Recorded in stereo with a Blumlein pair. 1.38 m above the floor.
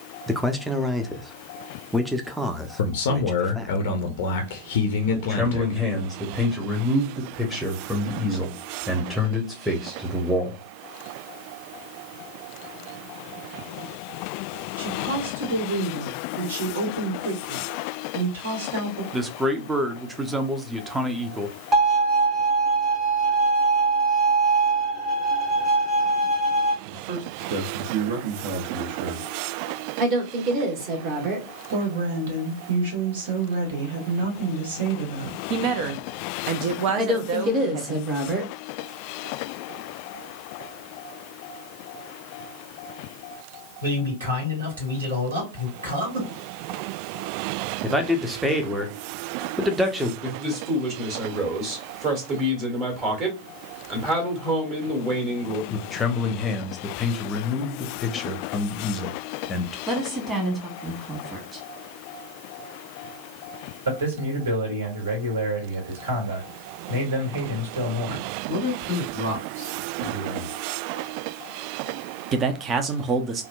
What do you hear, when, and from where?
0.3 s a man speaking: straight ahead, 0.6 m
2.8 s a man speaking: 55° left, 0.6 m
5.1 s a man speaking: straight ahead, 0.9 m
14.8 s a woman speaking: 65° right, 1.3 m
19.1 s a man speaking: 10° right, 0.6 m
21.7 s a violin: 15° right, 1.7 m
26.9 s a man speaking: 50° right, 0.9 m
30.0 s a woman speaking: 35° right, 1.3 m
31.7 s a woman speaking: 60° right, 1.3 m
35.5 s a woman speaking: 45° right, 0.6 m
37.0 s a woman speaking: 25° right, 1.1 m
43.8 s a man speaking: 70° right, 2.0 m
47.8 s a man speaking: 10° right, 0.7 m
50.2 s a man speaking: 40° right, 1.7 m
55.7 s a man speaking: 20° left, 0.7 m
59.9 s a woman speaking: 15° right, 1.5 m
63.9 s a man speaking: 65° right, 1.8 m
68.5 s a man speaking: 60° right, 2.0 m
72.3 s a man speaking: 25° right, 0.6 m